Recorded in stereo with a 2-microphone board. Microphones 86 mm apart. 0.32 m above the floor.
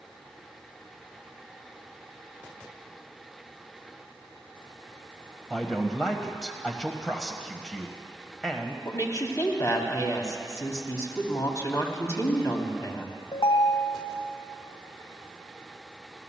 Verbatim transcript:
I don't like it. I shall prosecute you. And... What makes you think that, I ask, since these footmarks are not continued on you then?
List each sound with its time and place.
5.5 s a man speaking: 5° left (ahead or behind), 1.5 m
8.8 s a woman speaking: 35° left (ahead or behind), 2.5 m
13.3 s a ringtone: 60° left (ahead or behind), 1.5 m